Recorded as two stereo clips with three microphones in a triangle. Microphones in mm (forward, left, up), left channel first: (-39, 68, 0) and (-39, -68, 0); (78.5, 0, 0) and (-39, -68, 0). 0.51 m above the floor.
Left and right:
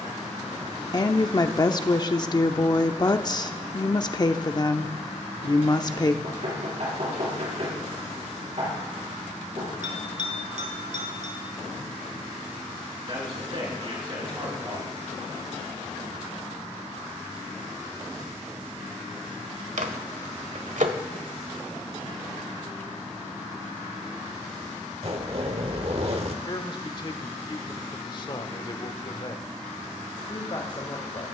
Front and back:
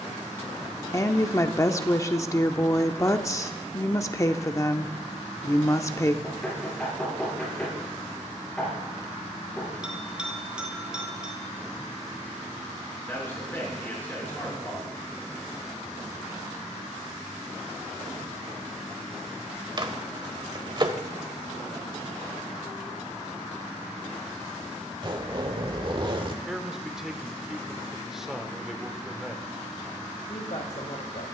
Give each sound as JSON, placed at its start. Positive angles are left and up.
{"t": 0.9, "sound": "a woman speaking", "azimuth_deg": 70, "distance_m": 0.8}
{"t": 6.2, "sound": "knocking", "azimuth_deg": -55, "distance_m": 9.5}
{"t": 9.8, "sound": "a bell", "azimuth_deg": -65, "distance_m": 3.0}
{"t": 13.1, "sound": "a man speaking", "azimuth_deg": -45, "distance_m": 7.5}
{"t": 19.8, "sound": "a microwave", "azimuth_deg": -100, "distance_m": 1.5}
{"t": 25.0, "sound": "a zipper", "azimuth_deg": -110, "distance_m": 1.4}
{"t": 26.4, "sound": "a man speaking", "azimuth_deg": 125, "distance_m": 1.8}
{"t": 30.3, "sound": "a woman speaking", "azimuth_deg": 40, "distance_m": 2.5}